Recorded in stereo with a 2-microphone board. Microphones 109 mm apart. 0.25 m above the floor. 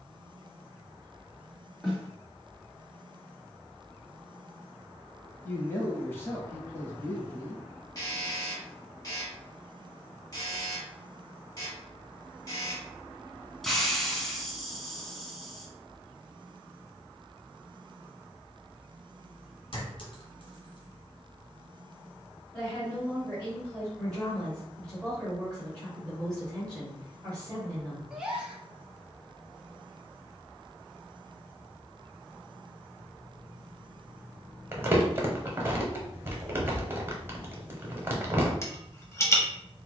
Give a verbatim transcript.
You know yourself, he plays beautifully. There had no longer any pleasure. Or dramas, which of all her works have attracted the most attention, are seven in them.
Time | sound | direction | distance
1.8 | a snare drum | 5° left (ahead or behind) | 1.6 m
5.4 | a man speaking | 20° left (ahead or behind) | 1.1 m
8.0 | a doorbell | 30° left (ahead or behind) | 1.7 m
13.6 | a hiss | centre (ahead or behind) | 0.7 m
19.7 | a clink | 50° left (ahead or behind) | 1.3 m
22.5 | a woman speaking | 15° left (ahead or behind) | 1.8 m
24.0 | a woman speaking | 10° left (ahead or behind) | 1.7 m
28.1 | a gasp | 10° right (ahead or behind) | 0.7 m
34.7 | crumpling | 20° right (ahead or behind) | 0.8 m
38.6 | a rattle | 25° left (ahead or behind) | 0.8 m